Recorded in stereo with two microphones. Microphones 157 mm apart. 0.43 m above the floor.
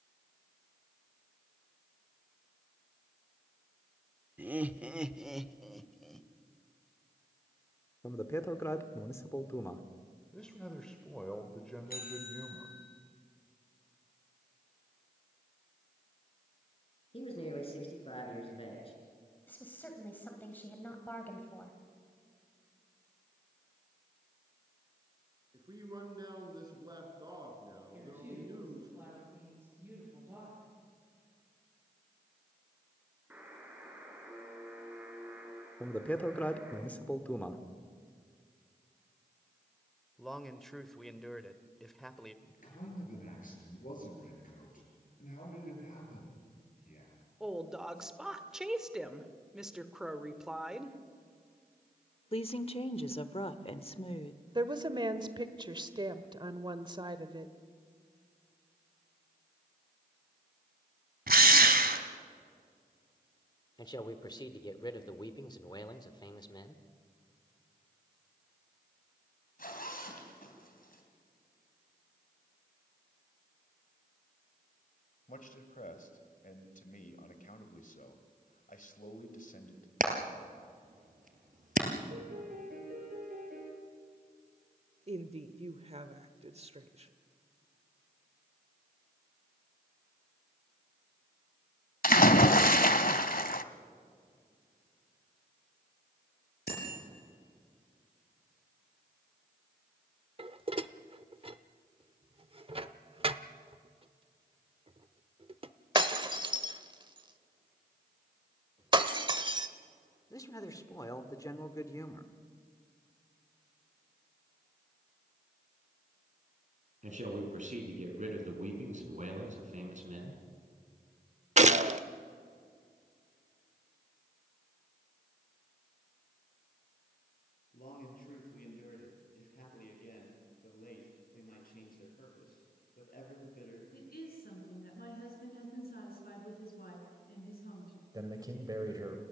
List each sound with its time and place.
4.4 s laughter: 10° right (ahead or behind), 0.7 m; by 6.3 s centre (ahead or behind), 1.6 m
8.0 s a man speaking: 15° left (ahead or behind), 1.1 m
10.3 s a man speaking: 5° left (ahead or behind), 1.5 m
11.9 s a bell: 75° left (ahead or behind), 5 m
17.1 s a man speaking: 35° left (ahead or behind), 5.5 m
19.5 s a woman speaking: 10° left (ahead or behind), 2.5 m
25.5 s a man speaking: 25° right (ahead or behind), 5 m
27.9 s a woman speaking: 15° right (ahead or behind), 9 m
33.3 s a buzzer: 10° right (ahead or behind), 3.5 m
35.8 s a man speaking: 10° left (ahead or behind), 1.3 m
40.2 s a man speaking: centre (ahead or behind), 1.3 m
42.4 s a man speaking: 60° left (ahead or behind), 9.5 m
47.4 s a woman speaking: 5° right (ahead or behind), 1.4 m
52.3 s a woman speaking: 40° left (ahead or behind), 1.1 m
54.5 s a woman speaking: 30° right (ahead or behind), 1.3 m
61.3 s a drill: 75° right (ahead or behind), 1.6 m
63.8 s a man speaking: 25° left (ahead or behind), 1.4 m
69.6 s a zipper: 65° left (ahead or behind), 3.5 m
75.3 s a man speaking: 60° left (ahead or behind), 2.5 m
80.0 s hammering: 60° right (ahead or behind), 2.5 m
82.1 s a piano: 70° right (ahead or behind), 4.5 m
85.1 s a woman speaking: 45° right (ahead or behind), 1.1 m
92.0 s a splash: 65° left (ahead or behind), 0.9 m
96.7 s a bicycle bell: 80° left, 7 m
100.4 s dishes clattering: 35° right (ahead or behind), 0.7 m
106.0 s breaking glass: 30° right (ahead or behind), 1.1 m
110.3 s a man speaking: 20° left (ahead or behind), 1.3 m
117.0 s a man speaking: 50° right (ahead or behind), 4.5 m
121.6 s a gunshot: 50° right (ahead or behind), 0.8 m
127.7 s a man speaking: 65° left (ahead or behind), 8 m
133.9 s a woman speaking: 75° left (ahead or behind), 6.5 m
138.1 s a man speaking: 25° right (ahead or behind), 2.0 m